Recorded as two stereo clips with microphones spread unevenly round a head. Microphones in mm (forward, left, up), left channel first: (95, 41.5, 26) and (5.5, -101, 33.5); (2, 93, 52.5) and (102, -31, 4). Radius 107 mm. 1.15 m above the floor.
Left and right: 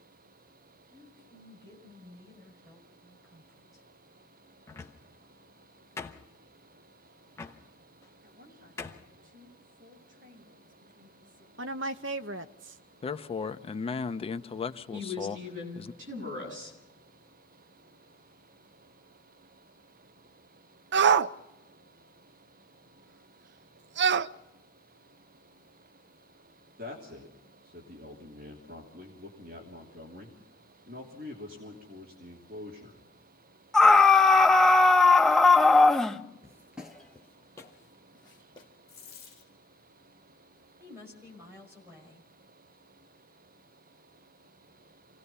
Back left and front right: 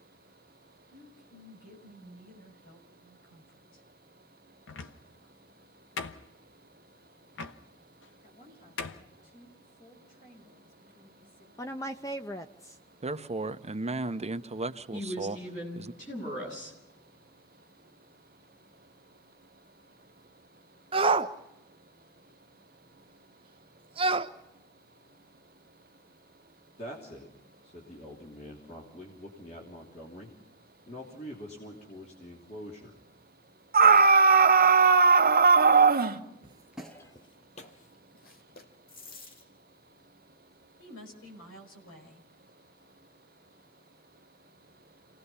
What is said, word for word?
You can give me neither help nor comfort. At one time, I had two full train loads between the cities. One of my favorites. Therefore, in man, the intellectual he soul was even is timorous. That's it, said the elder man promptly, looking at Montgomery, and all three of us went towards the enclosure. Ah! He must be miles away.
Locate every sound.
0.9 s a woman speaking: 175° left, 6 m; by 3.9 s 145° left, 5 m
4.7 s a cupboard door: 135° left, 1.1 m
8.2 s a woman speaking: 175° right, 7 m
11.6 s a woman speaking: 155° right, 0.6 m
13.0 s a man speaking: straight ahead, 1.0 m
14.9 s a woman speaking: 175° right, 9 m
20.9 s a shout: 110° right, 0.5 m
26.8 s a man speaking: 170° right, 3 m
33.7 s a scream: 30° right, 1.7 m
36.4 s footsteps: 105° right, 1.1 m; by 38.7 s 130° left, 3 m
38.9 s a dropped coin: 105° left, 6.5 m
40.8 s a woman speaking: 160° left, 5.5 m